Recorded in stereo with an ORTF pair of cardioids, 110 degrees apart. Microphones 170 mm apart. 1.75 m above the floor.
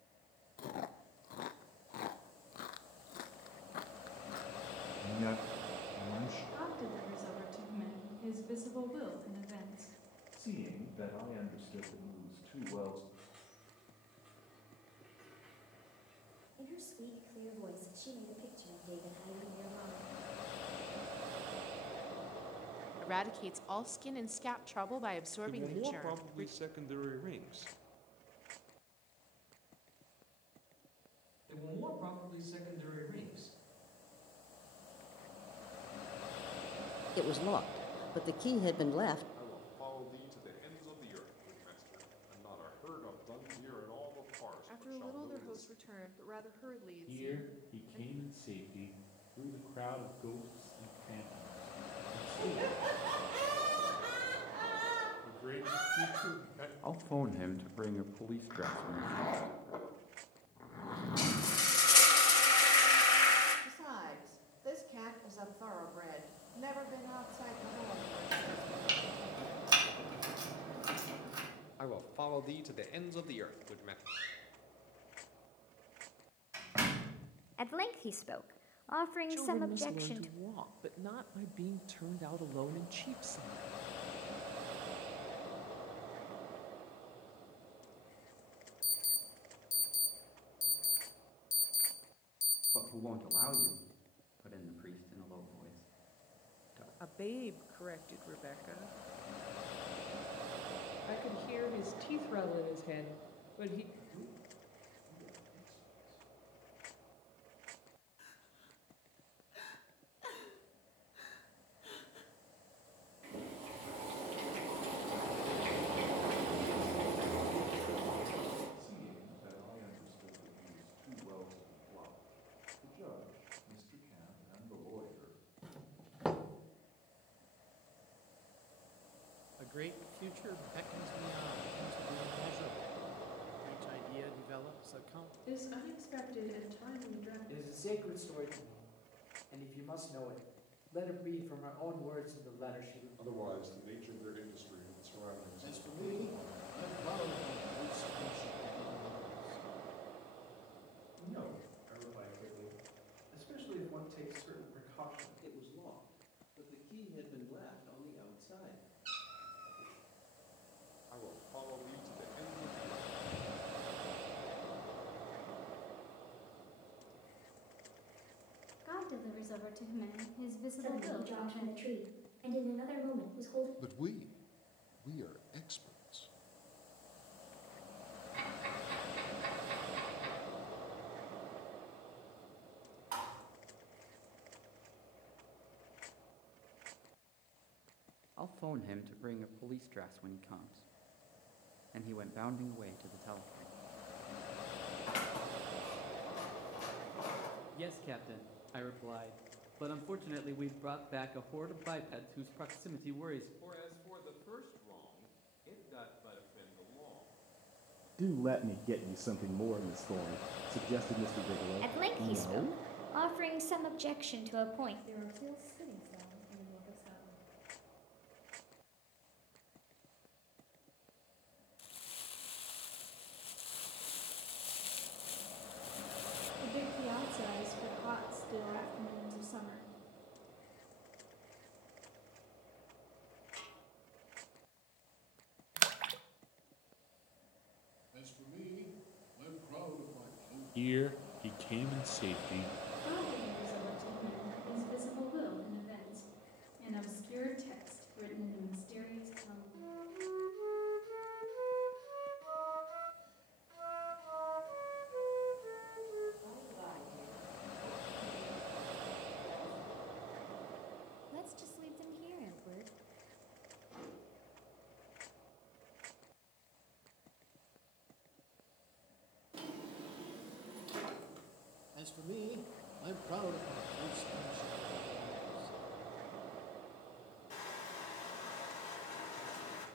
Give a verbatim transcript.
And yet, once after there is over to men his visible will in events. Seeing that I understood the moves too well. In her sweet, clear voice, she made a picture of David hiding nearby. Eradicates all skin and scalp trouble by absorbing the germ. Probably secondary rings. There were more probably secondary rings. It was locked, but the key had been left. I will follow thee to the ends of the earth, good master, and not a herd of guns here in all the forest. After a little, their host returned, but rather hurriedly. Here he came in safety through the crowd of ghosts and phantoms. The great creature. I'll phone him to bring a police dressman. Besides, this cat is a thoroughbred. Never been outside the home. I will follow thee to the ends of the earth, good man. At length he spoke, offering Children some objection must learn to walk, but not by being turned out alone in Cheapside. But who won't allow you? Put in the priest in a low voice. A babe, corrected Rebecca. I could hear his teeth rattle in his head, but he... Great future beckons me on into the immeasurable. Each idea develops a count. This unexpected and timely draft. It is a sacred story to me, and if you must know it, let it read from her own words in the letter she wrote. Otherwise, the nature of their industry and its surroundings. As for me, I follow the loose friendship of the No, I replied quickly, especially if one takes certain precautions. It was locked, but the key had been left on the outside. I will follow thee to the end of the earth. God delivers over to men his visible will. Suddenly he dropped from the tree, and in another moment was holding... But we, we are experts. I'll phone him to bring a police dress when he comes. And he went bounding away to the telephone. Yes, Captain, I replied. But unfortunately, we've brought back a horde of bipeds whose proximity worries. For as for the first wrong, it doth but offend the law. Do let me get you something more in the story, suggested Mister Bigelow. At length he no? spoke, offering some objection to a point. There are still sitting stones in the Book of Scotland. Is for hot, still afternoons of summer. As for me, I'm proud of my clothes. Here he came in safety. God delivers over to him his visible will in events, an obscure text written in a mysterious tongue. Just leave them here, Edward. As for me, I'm proud of my close friendship.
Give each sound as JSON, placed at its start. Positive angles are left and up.
{"t": 0.6, "sound": "chewing", "azimuth_deg": 65, "distance_m": 0.6}
{"t": 5.0, "sound": "a man speaking", "azimuth_deg": 20, "distance_m": 0.7}
{"t": 6.5, "sound": "a woman speaking", "azimuth_deg": -5, "distance_m": 4.5}
{"t": 10.3, "sound": "a man speaking", "azimuth_deg": 35, "distance_m": 2.5}
{"t": 13.1, "sound": "a squeak", "azimuth_deg": -5, "distance_m": 3.5}
{"t": 16.6, "sound": "a woman speaking", "azimuth_deg": -15, "distance_m": 5.0}
{"t": 23.0, "sound": "a woman speaking", "azimuth_deg": 5, "distance_m": 0.5}
{"t": 25.5, "sound": "a man speaking", "azimuth_deg": -40, "distance_m": 0.9}
{"t": 31.5, "sound": "a man speaking", "azimuth_deg": -35, "distance_m": 7.0}
{"t": 37.2, "sound": "a woman speaking", "azimuth_deg": 25, "distance_m": 0.5}
{"t": 39.4, "sound": "a man speaking", "azimuth_deg": 20, "distance_m": 2.0}
{"t": 44.7, "sound": "a woman speaking", "azimuth_deg": -5, "distance_m": 1.1}
{"t": 47.1, "sound": "a man speaking", "azimuth_deg": 35, "distance_m": 1.7}
{"t": 52.4, "sound": "laughter", "azimuth_deg": -60, "distance_m": 8.5}
{"t": 55.2, "sound": "a man speaking", "azimuth_deg": 15, "distance_m": 2.0}
{"t": 56.8, "sound": "a man speaking", "azimuth_deg": 10, "distance_m": 1.1}
{"t": 58.5, "sound": "a zipper", "azimuth_deg": 25, "distance_m": 2.5}
{"t": 61.2, "sound": "frying", "azimuth_deg": 30, "distance_m": 5.5}
{"t": 63.6, "sound": "a woman speaking", "azimuth_deg": -20, "distance_m": 2.5}
{"t": 68.3, "sound": "chopping", "azimuth_deg": -25, "distance_m": 3.5}
{"t": 71.8, "sound": "a man speaking", "azimuth_deg": 60, "distance_m": 1.0}
{"t": 74.1, "sound": "a door slam", "azimuth_deg": -15, "distance_m": 3.0}
{"t": 77.6, "sound": "a woman speaking", "azimuth_deg": 15, "distance_m": 0.6}
{"t": 79.3, "sound": "a woman speaking", "azimuth_deg": -70, "distance_m": 0.6}
{"t": 88.8, "sound": "an alarm", "azimuth_deg": 55, "distance_m": 5.0}
{"t": 92.7, "sound": "a man speaking", "azimuth_deg": 10, "distance_m": 2.5}
{"t": 97.0, "sound": "a woman speaking", "azimuth_deg": 10, "distance_m": 0.5}
{"t": 101.1, "sound": "a woman speaking", "azimuth_deg": 70, "distance_m": 1.5}
{"t": 103.9, "sound": "a man speaking", "azimuth_deg": -65, "distance_m": 2.5}
{"t": 108.2, "sound": "crying", "azimuth_deg": 40, "distance_m": 1.3}
{"t": 113.2, "sound": "boiling", "azimuth_deg": -55, "distance_m": 7.5}
{"t": 118.8, "sound": "a man speaking", "azimuth_deg": -25, "distance_m": 3.5}
{"t": 125.6, "sound": "a doorbell", "azimuth_deg": -5, "distance_m": 1.0}
{"t": 129.6, "sound": "a man speaking", "azimuth_deg": -70, "distance_m": 0.8}
{"t": 135.5, "sound": "a woman speaking", "azimuth_deg": 65, "distance_m": 3.5}
{"t": 137.5, "sound": "a man speaking", "azimuth_deg": 20, "distance_m": 5.0}
{"t": 143.2, "sound": "a man speaking", "azimuth_deg": -40, "distance_m": 4.5}
{"t": 145.6, "sound": "a man speaking", "azimuth_deg": 25, "distance_m": 3.0}
{"t": 151.2, "sound": "a man speaking", "azimuth_deg": -55, "distance_m": 5.0}
{"t": 155.4, "sound": "a woman speaking", "azimuth_deg": 35, "distance_m": 3.0}
{"t": 159.1, "sound": "a cat meowing", "azimuth_deg": -50, "distance_m": 4.0}
{"t": 161.1, "sound": "a man speaking", "azimuth_deg": 20, "distance_m": 1.5}
{"t": 163.2, "sound": "breathing", "azimuth_deg": 55, "distance_m": 0.9}
{"t": 168.8, "sound": "a woman speaking", "azimuth_deg": 25, "distance_m": 2.5}
{"t": 170.8, "sound": "a woman speaking", "azimuth_deg": -60, "distance_m": 8.0}
{"t": 173.8, "sound": "a man speaking", "azimuth_deg": 30, "distance_m": 0.7}
{"t": 178.3, "sound": "ticking", "azimuth_deg": -60, "distance_m": 8.0}
{"t": 183.1, "sound": "a thud", "azimuth_deg": -60, "distance_m": 3.5}
{"t": 188.4, "sound": "a man speaking", "azimuth_deg": -70, "distance_m": 0.8}
{"t": 195.1, "sound": "scissors", "azimuth_deg": 50, "distance_m": 3.5}
{"t": 197.7, "sound": "a man speaking", "azimuth_deg": -10, "distance_m": 0.9}
{"t": 203.6, "sound": "a man speaking", "azimuth_deg": 20, "distance_m": 2.5}
{"t": 208.2, "sound": "a man speaking", "azimuth_deg": -20, "distance_m": 0.6}
{"t": 211.8, "sound": "a woman speaking", "azimuth_deg": -40, "distance_m": 1.1}
{"t": 215.0, "sound": "a woman speaking", "azimuth_deg": -45, "distance_m": 1.3}
{"t": 221.8, "sound": "crumpling", "azimuth_deg": 35, "distance_m": 0.6}
{"t": 226.6, "sound": "a woman speaking", "azimuth_deg": -35, "distance_m": 2.5}
{"t": 233.6, "sound": "a snare drum", "azimuth_deg": -35, "distance_m": 5.5}
{"t": 235.8, "sound": "a splash", "azimuth_deg": -50, "distance_m": 0.5}
{"t": 238.1, "sound": "a man speaking", "azimuth_deg": -65, "distance_m": 3.0}
{"t": 240.8, "sound": "a man speaking", "azimuth_deg": 40, "distance_m": 0.6}
{"t": 243.0, "sound": "a woman speaking", "azimuth_deg": 55, "distance_m": 4.5}
{"t": 249.7, "sound": "a flute", "azimuth_deg": -25, "distance_m": 1.2}
{"t": 256.4, "sound": "a woman speaking", "azimuth_deg": -60, "distance_m": 8.5}
{"t": 261.3, "sound": "a woman speaking", "azimuth_deg": -50, "distance_m": 1.0}
{"t": 263.9, "sound": "a whoosh", "azimuth_deg": -5, "distance_m": 5.5}
{"t": 269.5, "sound": "a drawer", "azimuth_deg": -35, "distance_m": 3.0}
{"t": 271.9, "sound": "a man speaking", "azimuth_deg": -30, "distance_m": 1.5}
{"t": 277.5, "sound": "crushing", "azimuth_deg": 50, "distance_m": 4.0}